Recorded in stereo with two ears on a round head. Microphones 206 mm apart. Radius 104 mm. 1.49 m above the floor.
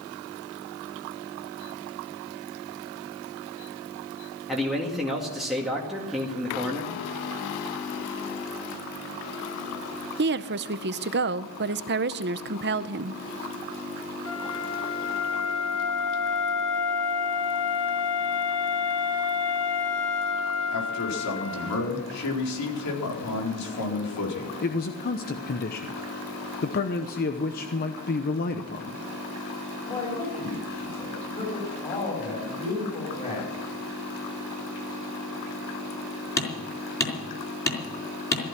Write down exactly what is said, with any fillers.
Have you anything else to say, Doctor? Came from the coroner. He at first refused to go, but his parishioners compelled him. After some demur, she received him upon his former footing. It was a constant condition, the permanency of which might be relied upon.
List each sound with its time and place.
4.5 s a man speaking: centre (ahead or behind), 2 m
10.2 s a woman speaking: 45° right (ahead or behind), 0.6 m
14.2 s a flute: 60° left (ahead or behind), 5.5 m
20.7 s a man speaking: 80° left, 4 m
24.6 s a man speaking: 40° left (ahead or behind), 0.9 m
29.8 s a man speaking: 25° left (ahead or behind), 7 m
36.4 s hammering: 15° left (ahead or behind), 4 m